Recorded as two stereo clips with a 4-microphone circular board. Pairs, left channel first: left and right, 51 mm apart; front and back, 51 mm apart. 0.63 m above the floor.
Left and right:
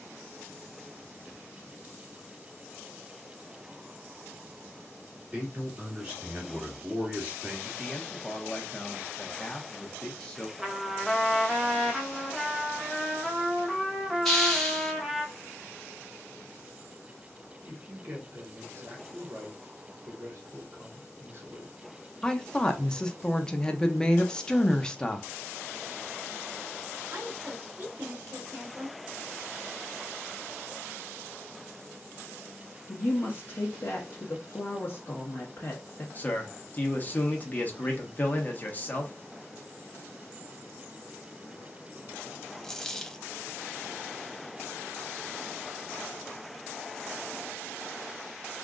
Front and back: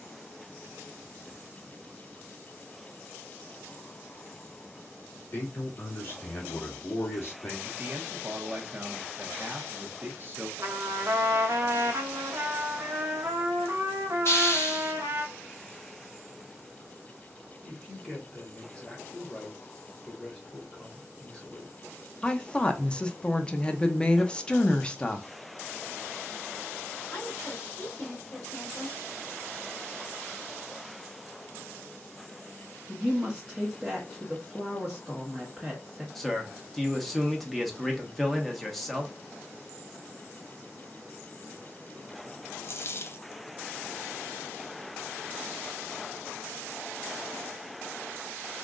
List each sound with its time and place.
5.3 s a man speaking: 30° right, 1.9 m
7.7 s a man speaking: 155° left, 0.8 m
10.6 s a trumpet: 175° right, 1.0 m
14.2 s a hiss: 5° left, 1.2 m
17.6 s a man speaking: 70° right, 1.8 m
22.2 s a woman speaking: 40° left, 0.7 m
27.1 s a woman speaking: 40° right, 1.7 m
32.9 s a woman speaking: 100° left, 1.2 m
36.1 s a man speaking: 90° left, 1.1 m
42.6 s a dropped coin: 10° left, 0.6 m